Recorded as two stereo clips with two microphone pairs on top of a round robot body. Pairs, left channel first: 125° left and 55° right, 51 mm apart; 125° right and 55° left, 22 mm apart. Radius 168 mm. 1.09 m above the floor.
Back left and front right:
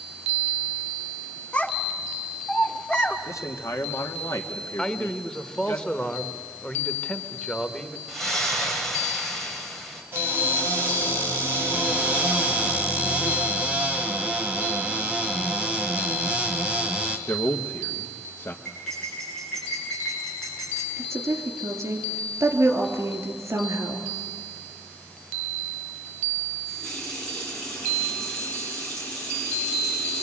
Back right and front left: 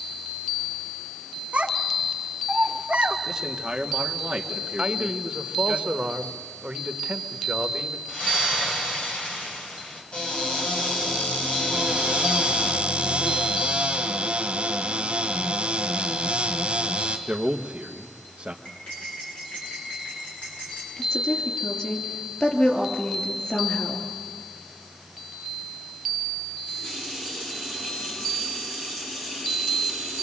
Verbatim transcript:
This entire modern life, it appears. Either he was a false alarm, or he'd attempt the job even. Their old theory. So. It's a difficulty, but we'll obviate it somehow.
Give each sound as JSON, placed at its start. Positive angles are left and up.
{"t": 1.5, "sound": "a child speaking", "azimuth_deg": 55, "distance_m": 1.2}
{"t": 3.3, "sound": "a man speaking", "azimuth_deg": 110, "distance_m": 2.0}
{"t": 4.8, "sound": "a man speaking", "azimuth_deg": 55, "distance_m": 1.4}
{"t": 8.1, "sound": "a splash", "azimuth_deg": -150, "distance_m": 2.5}
{"t": 10.1, "sound": "a cupboard door", "azimuth_deg": -110, "distance_m": 9.5}
{"t": 11.7, "sound": "a cupboard door", "azimuth_deg": 15, "distance_m": 1.2}
{"t": 17.3, "sound": "a man speaking", "azimuth_deg": 85, "distance_m": 1.1}
{"t": 18.6, "sound": "cutlery clinking", "azimuth_deg": -155, "distance_m": 9.5}
{"t": 21.0, "sound": "a woman speaking", "azimuth_deg": -85, "distance_m": 3.5}
{"t": 26.7, "sound": "a running tap", "azimuth_deg": -165, "distance_m": 9.0}